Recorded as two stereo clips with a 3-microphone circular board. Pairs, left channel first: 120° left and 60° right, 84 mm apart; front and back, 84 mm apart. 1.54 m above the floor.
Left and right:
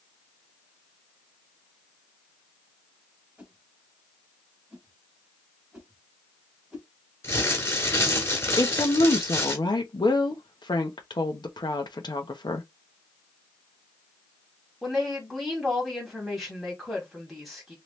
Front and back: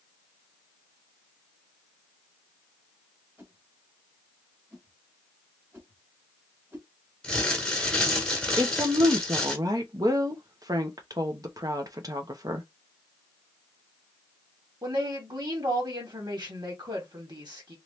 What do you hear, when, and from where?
3.4 s a whoosh: 130° right, 1.8 m
7.2 s crumpling: 80° left, 1.7 m
8.6 s a woman speaking: 145° left, 0.8 m
14.8 s a woman speaking: 150° right, 2.0 m